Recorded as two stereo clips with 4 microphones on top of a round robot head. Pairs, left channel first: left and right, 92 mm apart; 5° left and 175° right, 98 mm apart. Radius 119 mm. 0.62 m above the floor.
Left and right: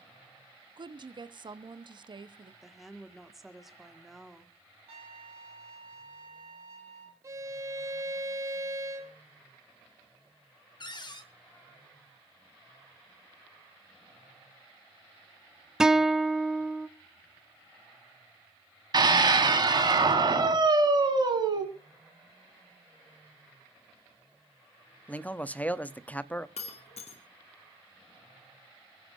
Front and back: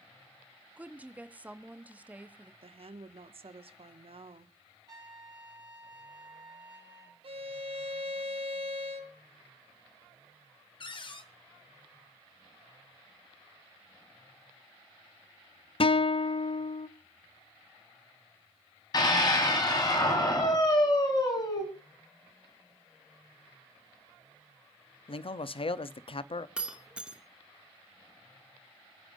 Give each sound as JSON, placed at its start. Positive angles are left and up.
{"t": 0.8, "sound": "a woman speaking", "azimuth_deg": -100, "distance_m": 1.1}
{"t": 2.6, "sound": "a woman speaking", "azimuth_deg": 180, "distance_m": 1.8}
{"t": 4.9, "sound": "a trumpet", "azimuth_deg": -115, "distance_m": 6.0}
{"t": 7.2, "sound": "a violin", "azimuth_deg": -145, "distance_m": 2.5}
{"t": 10.8, "sound": "a cupboard door", "azimuth_deg": 50, "distance_m": 2.0}
{"t": 15.8, "sound": "a guitar", "azimuth_deg": -5, "distance_m": 1.0}
{"t": 18.9, "sound": "a scream", "azimuth_deg": -45, "distance_m": 4.5}
{"t": 25.1, "sound": "a man speaking", "azimuth_deg": 20, "distance_m": 0.9}
{"t": 26.6, "sound": "breaking glass", "azimuth_deg": 110, "distance_m": 1.2}